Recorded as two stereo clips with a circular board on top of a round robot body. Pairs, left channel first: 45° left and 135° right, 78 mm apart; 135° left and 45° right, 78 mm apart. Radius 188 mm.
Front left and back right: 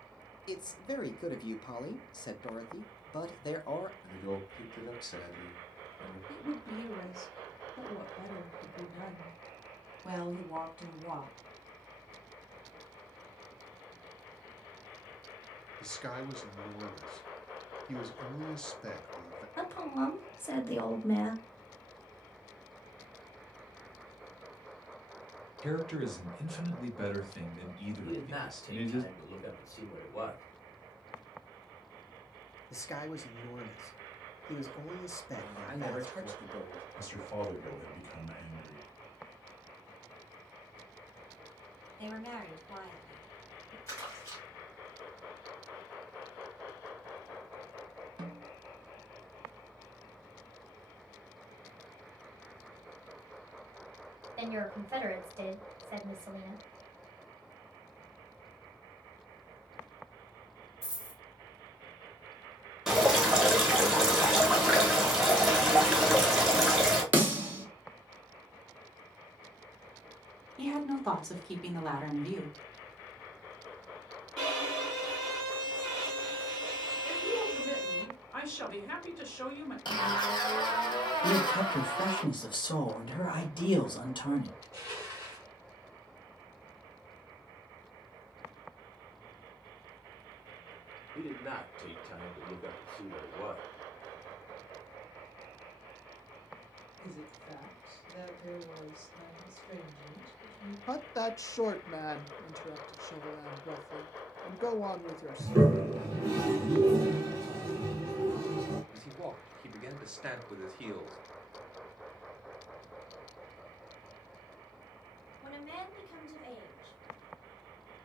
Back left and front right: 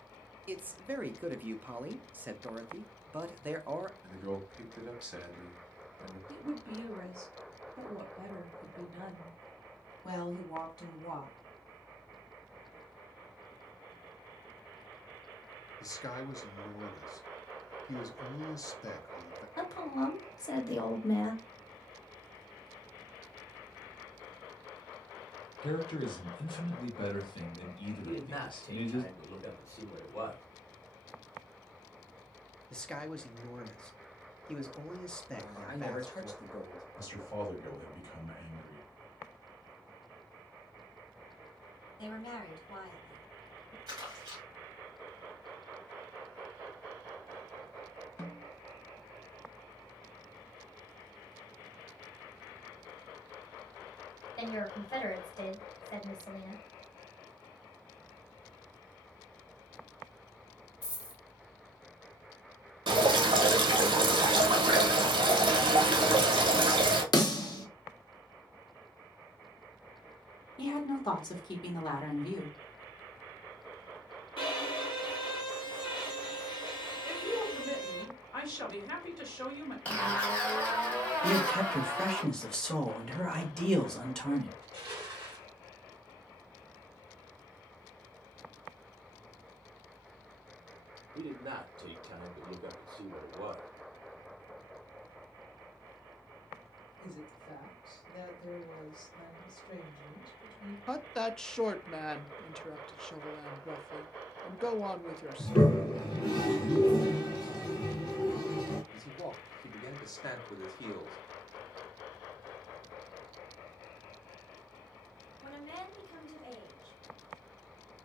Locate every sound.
0.5 s a man speaking: 25° left, 0.5 m
4.0 s a man speaking: 30° left, 1.1 m
6.3 s a woman speaking: 15° left, 1.1 m
10.0 s a woman speaking: 155° left, 1.5 m
15.8 s a man speaking: 125° left, 0.8 m
19.6 s a woman speaking: 105° left, 1.1 m
25.6 s a man speaking: 130° left, 0.9 m
28.0 s a man speaking: 90° left, 1.5 m
32.7 s a man speaking: 60° left, 0.7 m
35.3 s a man speaking: 160° left, 1.4 m
37.0 s a man speaking: 100° left, 1.6 m
42.0 s a woman speaking: 115° left, 1.9 m
43.9 s crumpling: 5° right, 0.9 m
48.2 s a snare drum: 160° right, 0.8 m
54.4 s a woman speaking: 170° left, 1.3 m
60.8 s a dropped coin: 105° left, 1.6 m
62.9 s dripping: 50° right, 0.7 m
67.1 s a snare drum: 160° left, 1.0 m
70.6 s a woman speaking: 130° left, 1.3 m
74.4 s a violin: 125° left, 1.6 m
77.0 s a woman speaking: 105° left, 1.6 m
79.8 s a zipper: 65° left, 1.5 m
81.2 s a man speaking: 55° left, 1.1 m
84.6 s crushing: 5° left, 0.6 m
91.2 s a man speaking: 35° right, 0.6 m
97.0 s a woman speaking: 110° left, 1.6 m
100.9 s a woman speaking: 55° left, 0.5 m
105.4 s a toilet flushing: 170° left, 0.6 m
108.9 s a man speaking: 150° left, 0.9 m
115.4 s a woman speaking: 105° left, 1.7 m